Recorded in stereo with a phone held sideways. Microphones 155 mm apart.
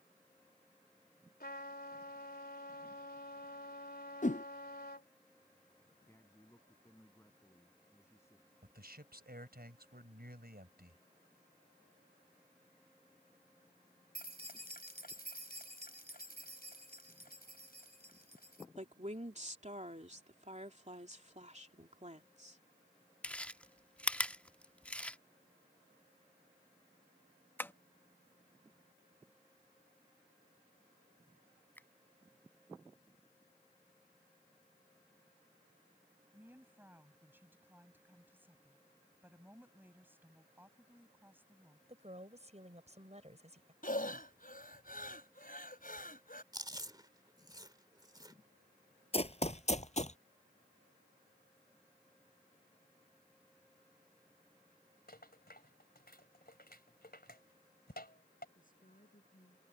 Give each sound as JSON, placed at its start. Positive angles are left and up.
{"t": 1.4, "sound": "a trumpet", "side_deg": 85}
{"t": 4.2, "sound": "a whoosh", "side_deg": 55}
{"t": 6.1, "sound": "a man speaking", "side_deg": 15}
{"t": 8.6, "sound": "a man speaking", "side_deg": -90}
{"t": 14.2, "sound": "keys jangling", "side_deg": 75}
{"t": 18.8, "sound": "a woman speaking", "side_deg": -50}
{"t": 23.2, "sound": "chewing", "side_deg": 10}
{"t": 27.6, "sound": "tapping", "side_deg": 15}
{"t": 31.8, "sound": "a finger snap", "side_deg": 10}
{"t": 36.3, "sound": "a woman speaking", "side_deg": -15}
{"t": 41.9, "sound": "a woman speaking", "side_deg": -45}
{"t": 43.8, "sound": "breathing", "side_deg": 65}
{"t": 46.5, "sound": "chewing", "side_deg": -25}
{"t": 49.1, "sound": "running footsteps", "side_deg": 40}
{"t": 55.1, "sound": "a rattle", "side_deg": 80}
{"t": 58.5, "sound": "a woman speaking", "side_deg": 60}